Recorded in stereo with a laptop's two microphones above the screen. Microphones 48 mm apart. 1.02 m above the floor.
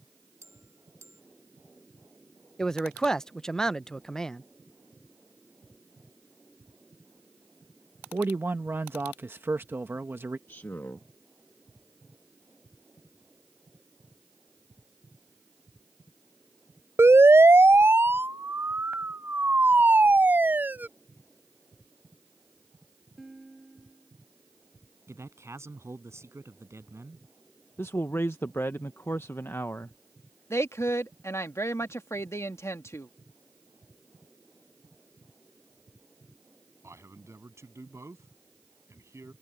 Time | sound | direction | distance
0.4 | a bell | 80° right | ?
2.6 | a man speaking | 10° left (ahead or behind) | ?
8.1 | a man speaking | 55° right (ahead or behind) | ?
10.5 | a man speaking | 55° left (ahead or behind) | ?
17.0 | a siren | 65° right (ahead or behind) | ?
23.2 | a guitar | 5° right (ahead or behind) | ?
25.1 | a man speaking | 70° right (ahead or behind) | ?
27.8 | a man speaking | 55° left (ahead or behind) | ?
30.5 | a woman speaking | 75° left (ahead or behind) | ?
36.8 | a man speaking | 80° right | ?